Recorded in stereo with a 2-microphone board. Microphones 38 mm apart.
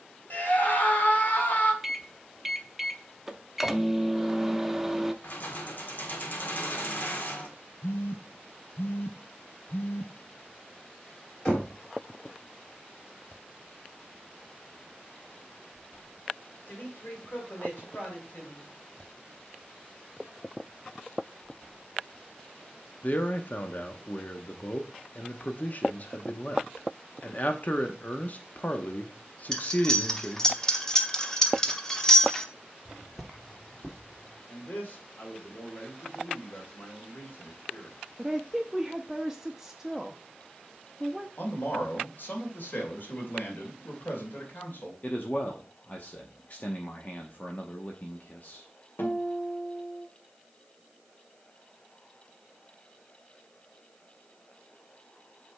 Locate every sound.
0.3 s a scream: 45° left (ahead or behind), 2 m
1.8 s a microwave: 5° right (ahead or behind), 0.6 m
5.2 s keys jangling: 50° left (ahead or behind), 1.6 m
7.8 s a phone buzzing: 65° left (ahead or behind), 0.5 m
11.4 s knocking: 30° left (ahead or behind), 3.5 m
16.7 s a man speaking: 50° left (ahead or behind), 3.5 m
23.0 s a man speaking: 45° left (ahead or behind), 0.8 m
29.5 s cutlery clinking: 20° left (ahead or behind), 0.8 m
32.9 s footsteps: 20° right (ahead or behind), 0.7 m; by 34.4 s 25° left (ahead or behind), 2.5 m
34.5 s a man speaking: 50° left (ahead or behind), 3 m
38.2 s a woman speaking: 10° right (ahead or behind), 0.6 m
41.4 s a man speaking: 55° left (ahead or behind), 2.5 m
45.0 s a man speaking: 40° left (ahead or behind), 0.8 m
49.0 s a guitar: 70° left (ahead or behind), 1.6 m